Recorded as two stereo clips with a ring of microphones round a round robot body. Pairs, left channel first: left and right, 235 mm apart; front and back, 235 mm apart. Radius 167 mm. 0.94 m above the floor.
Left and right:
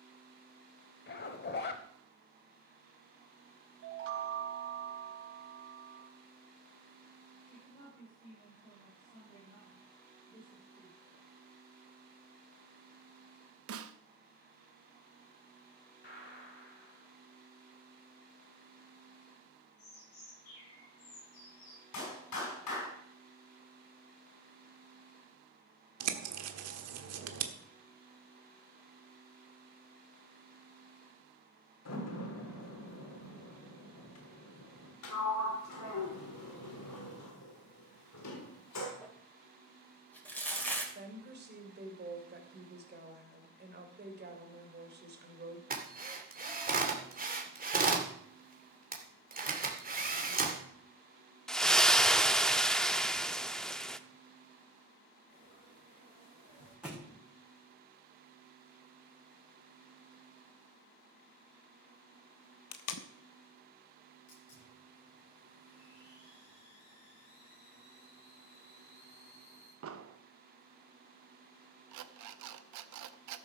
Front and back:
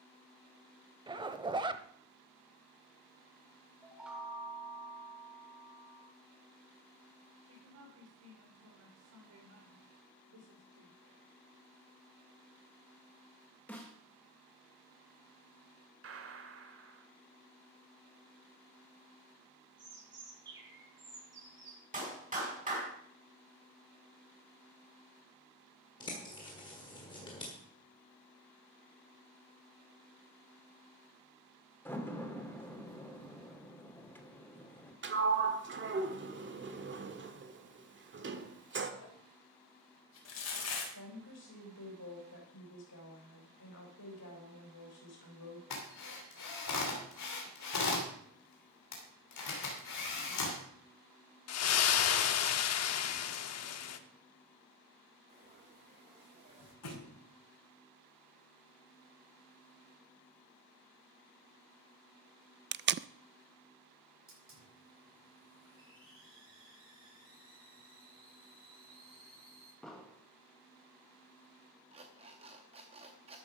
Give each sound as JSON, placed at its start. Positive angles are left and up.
{"t": 1.1, "sound": "a zipper", "azimuth_deg": 115, "distance_m": 0.9}
{"t": 3.8, "sound": "a chime", "azimuth_deg": -95, "distance_m": 0.7}
{"t": 7.4, "sound": "a woman speaking", "azimuth_deg": 165, "distance_m": 3.5}
{"t": 13.7, "sound": "a snare drum", "azimuth_deg": -85, "distance_m": 0.8}
{"t": 16.0, "sound": "a gunshot", "azimuth_deg": 150, "distance_m": 1.7}
{"t": 19.8, "sound": "a bird", "azimuth_deg": 140, "distance_m": 5.5}
{"t": 21.9, "sound": "a clap", "azimuth_deg": 120, "distance_m": 5.5}
{"t": 26.0, "sound": "a bird", "azimuth_deg": -80, "distance_m": 1.3}
{"t": 31.9, "sound": "a door slam", "azimuth_deg": 80, "distance_m": 2.5}
{"t": 35.0, "sound": "a sliding door", "azimuth_deg": 135, "distance_m": 1.5}
{"t": 39.0, "sound": "crumpling", "azimuth_deg": 5, "distance_m": 4.0}
{"t": 41.0, "sound": "a woman speaking", "azimuth_deg": -45, "distance_m": 3.0}
{"t": 45.7, "sound": "a drill", "azimuth_deg": -35, "distance_m": 2.5}
{"t": 51.5, "sound": "a splash", "azimuth_deg": 0, "distance_m": 0.8}
{"t": 55.3, "sound": "frying", "azimuth_deg": 135, "distance_m": 6.5}
{"t": 56.8, "sound": "a thud", "azimuth_deg": -5, "distance_m": 4.5}
{"t": 62.7, "sound": "tape being pulled", "azimuth_deg": 130, "distance_m": 0.5}
{"t": 64.3, "sound": "a hiss", "azimuth_deg": 150, "distance_m": 7.5}
{"t": 69.8, "sound": "an explosion", "azimuth_deg": -90, "distance_m": 0.9}
{"t": 71.9, "sound": "an alarm clock", "azimuth_deg": -105, "distance_m": 0.6}